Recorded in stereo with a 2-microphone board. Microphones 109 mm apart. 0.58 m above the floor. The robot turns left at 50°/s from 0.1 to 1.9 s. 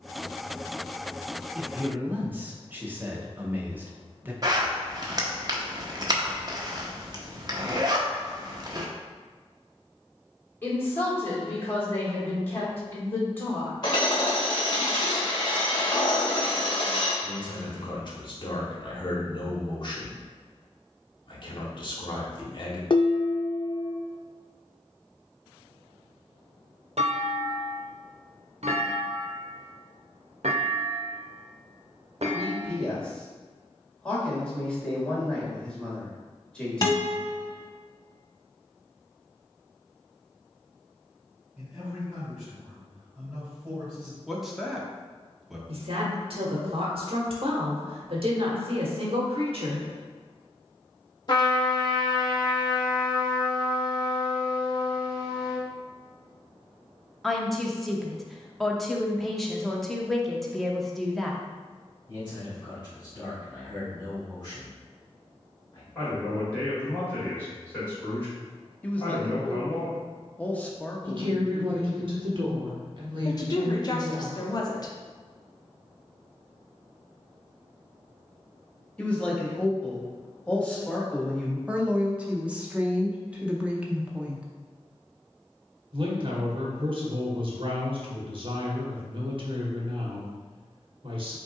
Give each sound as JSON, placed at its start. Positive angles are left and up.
{"t": 1.6, "sound": "a man speaking", "side_deg": -10, "distance_m": 0.7}
{"t": 4.4, "sound": "a zipper", "side_deg": -35, "distance_m": 0.7}
{"t": 10.6, "sound": "a woman speaking", "side_deg": 20, "distance_m": 1.9}
{"t": 13.8, "sound": "hammering", "side_deg": 40, "distance_m": 1.5}
{"t": 17.2, "sound": "a man speaking", "side_deg": 45, "distance_m": 1.2}
{"t": 22.9, "sound": "dishes clattering", "side_deg": 50, "distance_m": 0.6}
{"t": 27.0, "sound": "a clunk", "side_deg": -70, "distance_m": 0.7}
{"t": 32.3, "sound": "a man speaking", "side_deg": 10, "distance_m": 1.8}
{"t": 36.8, "sound": "a guitar", "side_deg": 30, "distance_m": 1.2}
{"t": 41.6, "sound": "a man speaking", "side_deg": -15, "distance_m": 1.8}
{"t": 44.3, "sound": "a man speaking", "side_deg": 0, "distance_m": 0.8}
{"t": 45.7, "sound": "a woman speaking", "side_deg": -60, "distance_m": 1.1}
{"t": 51.3, "sound": "a trumpet", "side_deg": 40, "distance_m": 1.0}
{"t": 57.2, "sound": "a woman speaking", "side_deg": 0, "distance_m": 0.7}
{"t": 62.1, "sound": "a man speaking", "side_deg": 40, "distance_m": 1.7}
{"t": 66.0, "sound": "a man speaking", "side_deg": 15, "distance_m": 2.0}
{"t": 68.8, "sound": "a man speaking", "side_deg": 15, "distance_m": 0.7}
{"t": 71.0, "sound": "a woman speaking", "side_deg": -50, "distance_m": 1.3}
{"t": 73.2, "sound": "a woman speaking", "side_deg": 40, "distance_m": 0.7}
{"t": 79.0, "sound": "a man speaking", "side_deg": 10, "distance_m": 1.4}
{"t": 81.7, "sound": "a woman speaking", "side_deg": -10, "distance_m": 0.7}
{"t": 85.9, "sound": "a man speaking", "side_deg": -50, "distance_m": 1.1}